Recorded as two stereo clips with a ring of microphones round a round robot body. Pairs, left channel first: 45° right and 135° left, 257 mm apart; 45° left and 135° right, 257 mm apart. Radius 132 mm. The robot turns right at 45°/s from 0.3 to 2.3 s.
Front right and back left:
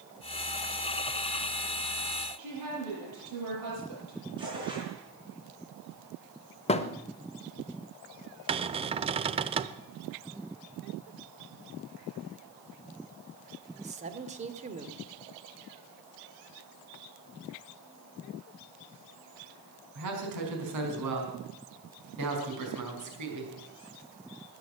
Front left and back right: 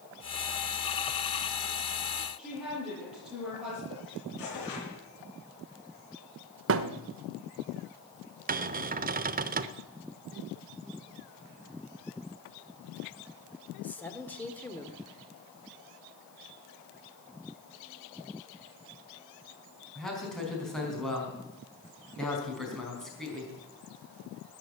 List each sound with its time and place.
2.4 s a woman speaking: 140° left, 9.5 m
4.4 s tearing paper: 65° left, 4 m
6.7 s a thud: 110° right, 0.6 m
8.5 s a cupboard door: 170° right, 0.6 m
13.8 s a man speaking: 120° left, 1.3 m
19.9 s a man speaking: 135° left, 4.5 m